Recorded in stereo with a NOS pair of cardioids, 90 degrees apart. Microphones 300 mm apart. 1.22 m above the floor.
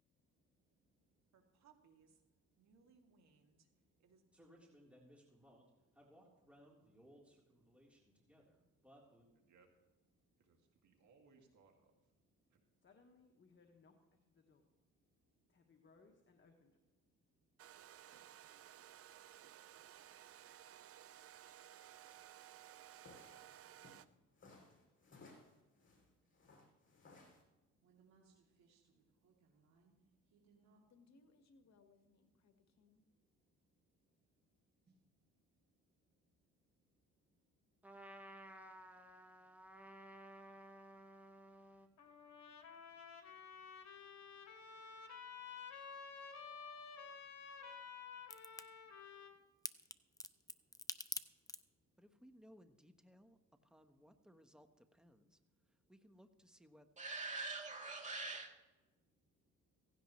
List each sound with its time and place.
1.3 s a woman speaking: 60° right, 2.5 m
4.3 s a man speaking: 5° right, 3.5 m
9.3 s a man speaking: 70° right, 2.5 m
12.8 s a woman speaking: 40° left, 1.5 m
17.6 s a hair dryer: 50° right, 0.6 m
23.1 s footsteps: 40° left, 5 m
27.8 s a woman speaking: 65° right, 3 m
30.9 s a woman speaking: 65° left, 1.7 m
34.9 s a snare drum: 35° right, 5 m
37.8 s a trumpet: 5° right, 1.7 m
42.0 s a trumpet: 65° left, 2 m
48.3 s a crack: 15° left, 0.6 m
52.0 s a man speaking: straight ahead, 1.1 m
57.0 s a shout: 25° right, 3 m